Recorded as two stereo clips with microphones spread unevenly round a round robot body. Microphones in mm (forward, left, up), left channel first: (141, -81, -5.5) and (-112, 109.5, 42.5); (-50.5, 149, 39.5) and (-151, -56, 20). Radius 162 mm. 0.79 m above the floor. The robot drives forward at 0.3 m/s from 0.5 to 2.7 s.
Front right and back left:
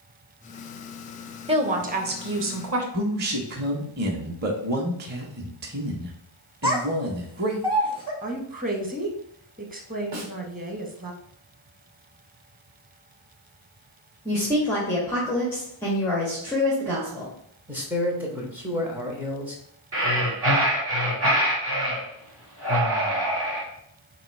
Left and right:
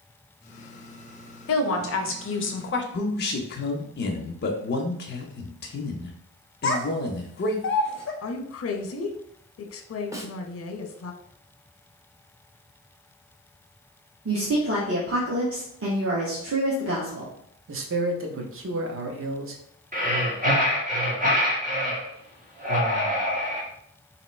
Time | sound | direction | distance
1.5 | a woman speaking | 65° left | 0.8 m
2.9 | a man speaking | 85° left | 0.6 m
6.6 | a child speaking | 65° left | 0.6 m
8.2 | a woman speaking | 75° left | 0.8 m
10.1 | a snare drum | 170° left | 1.1 m
14.2 | a woman speaking | 115° right | 1.0 m
17.7 | a man speaking | 130° right | 0.9 m
19.9 | breathing | 165° right | 1.9 m